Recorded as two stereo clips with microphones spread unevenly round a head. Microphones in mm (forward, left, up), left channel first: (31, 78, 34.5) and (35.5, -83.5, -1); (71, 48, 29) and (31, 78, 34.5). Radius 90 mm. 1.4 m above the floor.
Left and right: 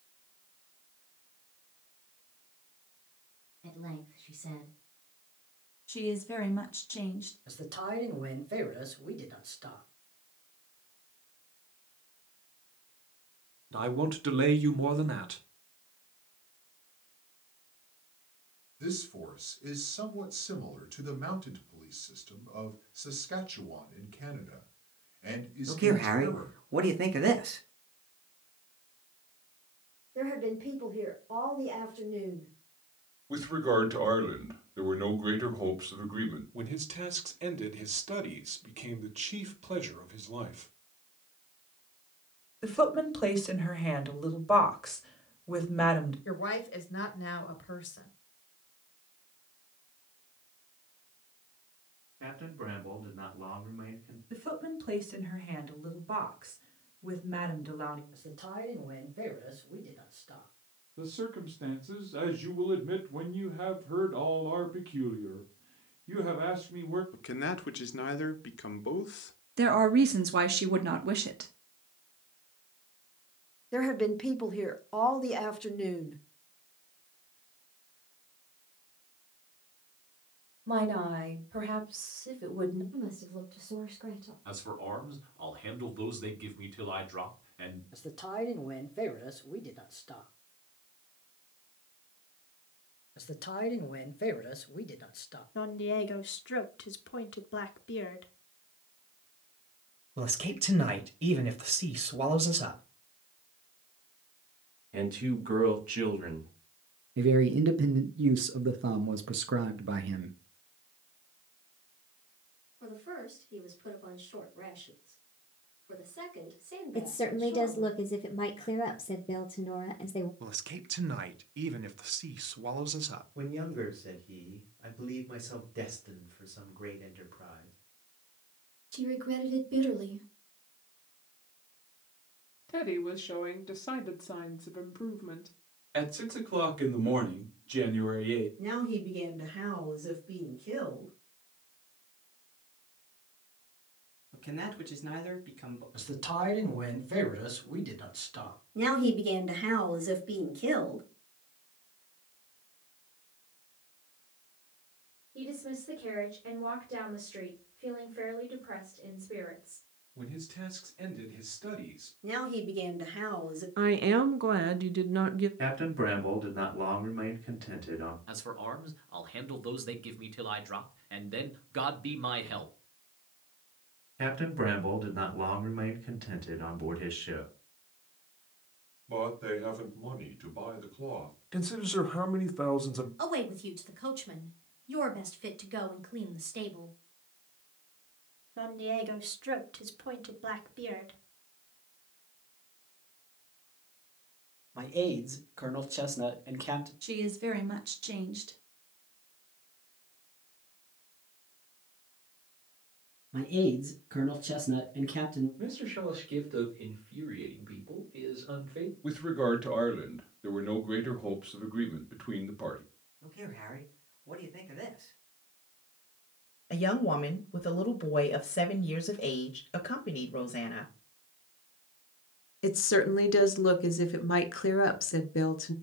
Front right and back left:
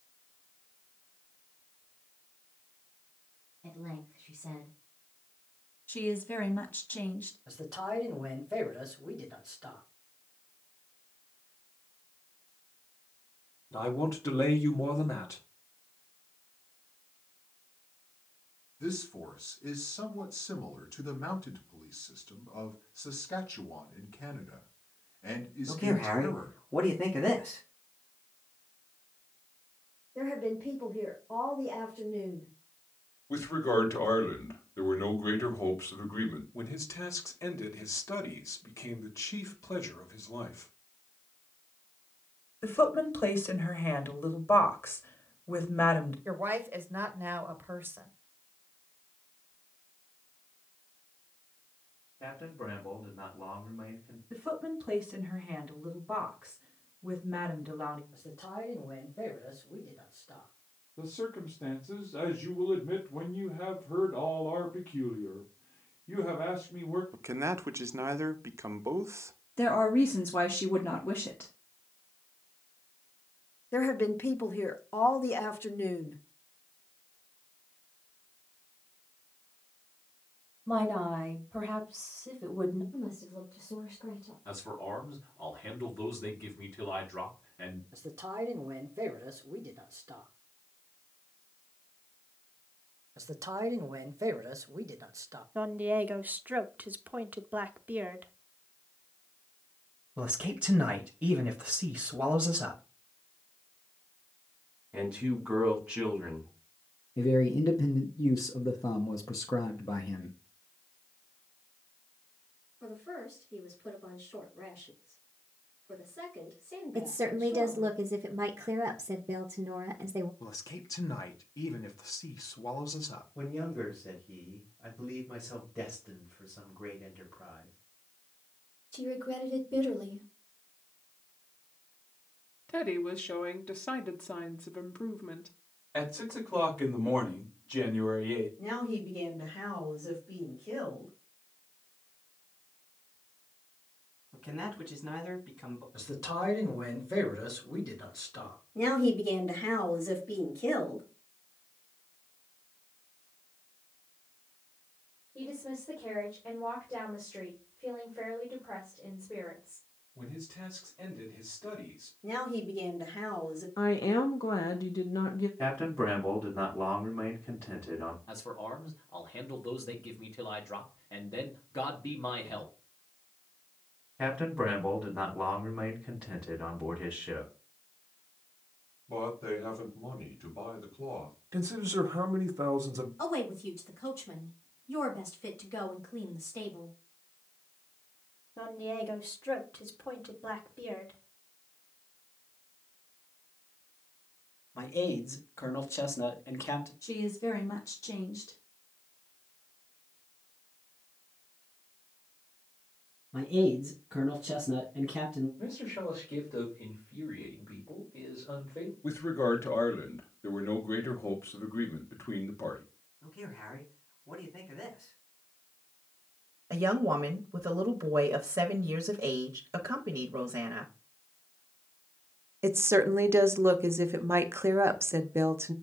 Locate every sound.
3.6 s a woman speaking: 100° right, 3.5 m; by 4.8 s 115° right, 3 m
5.9 s a woman speaking: 20° left, 1.3 m
7.5 s a man speaking: 125° right, 1.9 m
13.7 s a man speaking: 95° right, 1.1 m
18.8 s a man speaking: 75° right, 2.5 m
25.7 s a man speaking: 110° right, 0.7 m
30.1 s a woman speaking: 120° right, 1.8 m
33.3 s a man speaking: 20° right, 1.5 m
36.5 s a man speaking: 50° right, 1.3 m
42.6 s a woman speaking: straight ahead, 1.6 m
46.2 s a woman speaking: 95° left, 1.0 m
52.2 s a man speaking: 95° right, 1.8 m
54.3 s a woman speaking: 130° right, 1.9 m
58.1 s a man speaking: 95° right, 1.4 m
61.0 s a man speaking: 110° right, 0.9 m
67.1 s a man speaking: 115° left, 0.6 m
69.6 s a woman speaking: 90° right, 0.6 m
73.7 s a woman speaking: straight ahead, 0.7 m
80.7 s a woman speaking: 120° right, 2 m
82.9 s a woman speaking: 90° right, 1.7 m
84.5 s a man speaking: 95° right, 3.5 m
87.9 s a man speaking: 170° right, 0.6 m
93.2 s a man speaking: 130° left, 0.6 m
95.5 s a woman speaking: 85° left, 0.8 m
100.2 s a man speaking: 140° right, 1.3 m
104.9 s a man speaking: 135° right, 1.7 m
107.2 s a man speaking: 75° right, 0.7 m
112.8 s a woman speaking: 100° right, 4 m
117.0 s a woman speaking: 140° left, 0.5 m
120.4 s a man speaking: 70° right, 0.8 m
123.3 s a man speaking: 120° right, 2 m
128.9 s a woman speaking: 105° right, 2 m
132.7 s a woman speaking: 25° left, 0.8 m
135.9 s a man speaking: 115° right, 2.5 m
138.6 s a woman speaking: 110° right, 3 m
144.3 s a man speaking: 120° right, 3 m
145.9 s a man speaking: 80° right, 2.5 m
148.8 s a woman speaking: 90° right, 2.5 m
155.3 s a woman speaking: 115° right, 1.9 m
160.2 s a man speaking: 115° right, 3 m
162.2 s a woman speaking: 100° right, 1.6 m
163.8 s a woman speaking: 65° right, 0.6 m
165.6 s a man speaking: 100° right, 3 m
168.3 s a man speaking: 95° right, 1.0 m
174.2 s a man speaking: 125° right, 2 m
179.1 s a man speaking: 90° right, 3 m
181.5 s a man speaking: straight behind, 0.7 m
183.2 s a woman speaking: 80° right, 1.6 m
188.6 s a woman speaking: 100° right, 1.2 m
194.8 s a man speaking: 20° right, 1.3 m
197.0 s a woman speaking: 70° right, 1.0 m
203.3 s a man speaking: 130° right, 2.5 m
205.6 s a man speaking: 85° right, 2 m
209.0 s a man speaking: straight ahead, 0.9 m
213.2 s a man speaking: 95° right, 3.5 m
216.7 s a woman speaking: 140° left, 0.6 m
222.6 s a woman speaking: 105° left, 0.6 m